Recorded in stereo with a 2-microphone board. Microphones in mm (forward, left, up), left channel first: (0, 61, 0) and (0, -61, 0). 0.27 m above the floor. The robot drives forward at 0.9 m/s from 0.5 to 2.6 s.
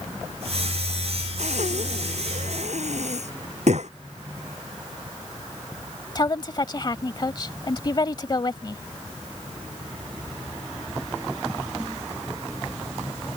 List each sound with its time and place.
1.4 s breathing: 70° right (ahead or behind); by 3.9 s 65° right (ahead or behind)
6.2 s a woman speaking: 35° left (ahead or behind)